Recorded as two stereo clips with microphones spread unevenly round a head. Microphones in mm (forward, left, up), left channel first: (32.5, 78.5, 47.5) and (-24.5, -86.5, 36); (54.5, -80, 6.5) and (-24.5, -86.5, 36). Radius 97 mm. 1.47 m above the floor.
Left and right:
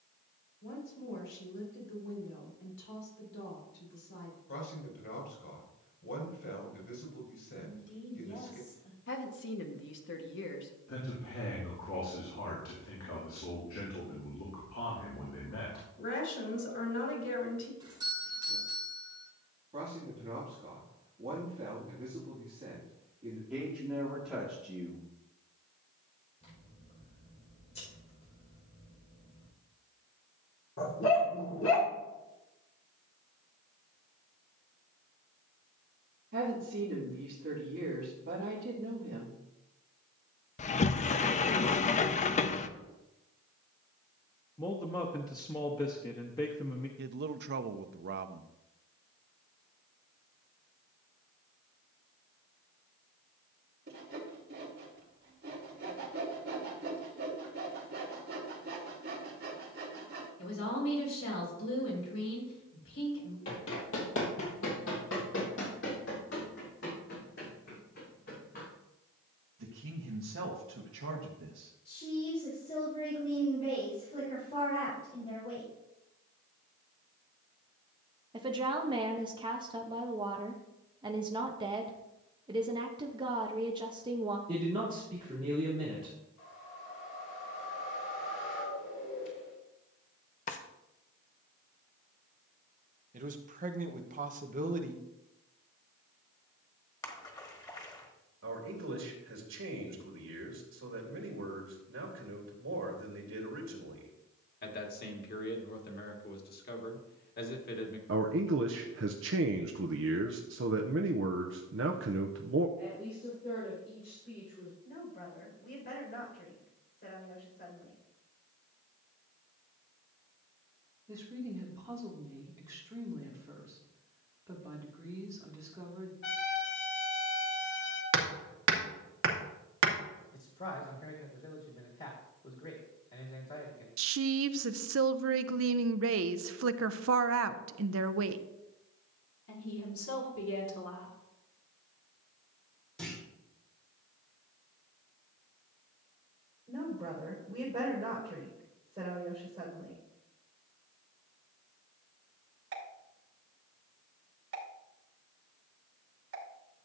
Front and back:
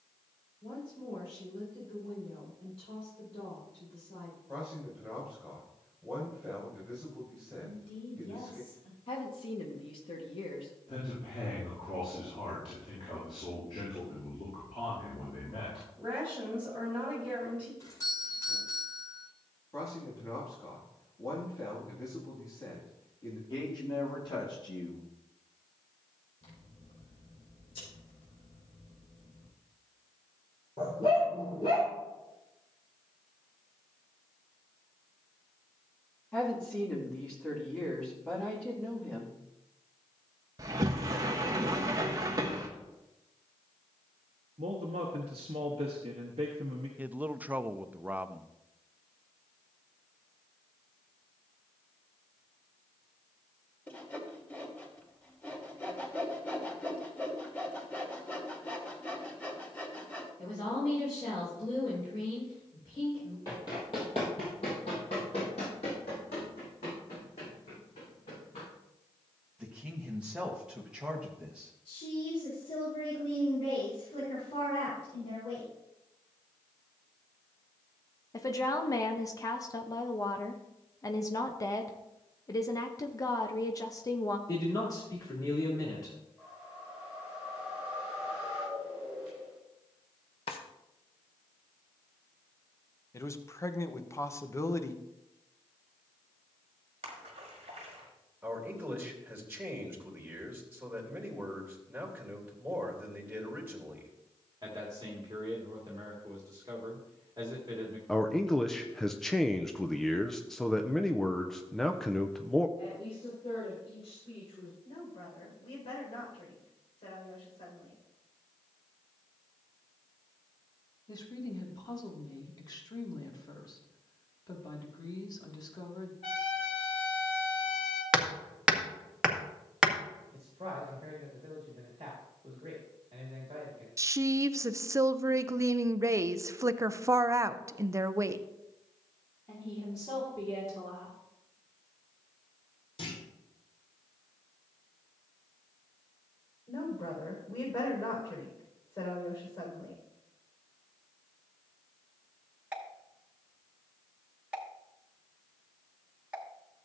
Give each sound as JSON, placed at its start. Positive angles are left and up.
{"t": 0.6, "sound": "a woman speaking", "azimuth_deg": 50, "distance_m": 5.0}
{"t": 4.5, "sound": "a man speaking", "azimuth_deg": 95, "distance_m": 5.0}
{"t": 7.6, "sound": "a woman speaking", "azimuth_deg": 20, "distance_m": 5.0}
{"t": 9.1, "sound": "a woman speaking", "azimuth_deg": 45, "distance_m": 1.4}
{"t": 10.9, "sound": "a man speaking", "azimuth_deg": 70, "distance_m": 2.5}
{"t": 16.0, "sound": "a woman speaking", "azimuth_deg": 100, "distance_m": 3.5}
{"t": 17.8, "sound": "a doorbell", "azimuth_deg": -40, "distance_m": 5.5}
{"t": 19.7, "sound": "a man speaking", "azimuth_deg": -50, "distance_m": 2.5}
{"t": 23.5, "sound": "a man speaking", "azimuth_deg": -25, "distance_m": 1.9}
{"t": 26.4, "sound": "scissors", "azimuth_deg": 15, "distance_m": 5.0}
{"t": 30.8, "sound": "a dog barking", "azimuth_deg": 80, "distance_m": 1.7}
{"t": 36.3, "sound": "a woman speaking", "azimuth_deg": -75, "distance_m": 2.5}
{"t": 40.6, "sound": "a sliding door", "azimuth_deg": 120, "distance_m": 0.5}
{"t": 44.6, "sound": "a man speaking", "azimuth_deg": 145, "distance_m": 0.9}
{"t": 47.0, "sound": "a man speaking", "azimuth_deg": -95, "distance_m": 0.6}
{"t": 53.9, "sound": "sawing", "azimuth_deg": -70, "distance_m": 3.0}
{"t": 60.4, "sound": "a woman speaking", "azimuth_deg": 70, "distance_m": 5.5}
{"t": 63.5, "sound": "running footsteps", "azimuth_deg": 90, "distance_m": 3.0}
{"t": 69.6, "sound": "a man speaking", "azimuth_deg": -95, "distance_m": 1.4}
{"t": 71.8, "sound": "a woman speaking", "azimuth_deg": 10, "distance_m": 4.0}
{"t": 78.3, "sound": "a woman speaking", "azimuth_deg": -40, "distance_m": 0.8}
{"t": 84.5, "sound": "a man speaking", "azimuth_deg": -40, "distance_m": 3.0}
{"t": 86.4, "sound": "a whoosh", "azimuth_deg": 95, "distance_m": 4.0}
{"t": 90.5, "sound": "a drawer", "azimuth_deg": 35, "distance_m": 0.7}
{"t": 93.1, "sound": "a man speaking", "azimuth_deg": -60, "distance_m": 1.0}
{"t": 97.0, "sound": "a splash", "azimuth_deg": 145, "distance_m": 1.4}
{"t": 98.4, "sound": "a man speaking", "azimuth_deg": -105, "distance_m": 3.0}
{"t": 104.6, "sound": "a man speaking", "azimuth_deg": 115, "distance_m": 1.9}
{"t": 108.1, "sound": "a man speaking", "azimuth_deg": -95, "distance_m": 0.5}
{"t": 112.8, "sound": "a woman speaking", "azimuth_deg": 25, "distance_m": 4.0}
{"t": 114.8, "sound": "a woman speaking", "azimuth_deg": 30, "distance_m": 5.0}
{"t": 121.1, "sound": "a woman speaking", "azimuth_deg": -35, "distance_m": 2.5}
{"t": 126.2, "sound": "a trumpet", "azimuth_deg": 45, "distance_m": 2.0}
{"t": 128.1, "sound": "hammering", "azimuth_deg": -100, "distance_m": 2.0}
{"t": 130.3, "sound": "a man speaking", "azimuth_deg": 120, "distance_m": 1.7}
{"t": 134.0, "sound": "a woman speaking", "azimuth_deg": -130, "distance_m": 0.5}
{"t": 139.5, "sound": "a woman speaking", "azimuth_deg": 75, "distance_m": 2.0}
{"t": 143.0, "sound": "a clunk", "azimuth_deg": -10, "distance_m": 1.6}
{"t": 146.7, "sound": "a woman speaking", "azimuth_deg": -40, "distance_m": 5.0}
{"t": 152.7, "sound": "a pop", "azimuth_deg": -105, "distance_m": 2.5}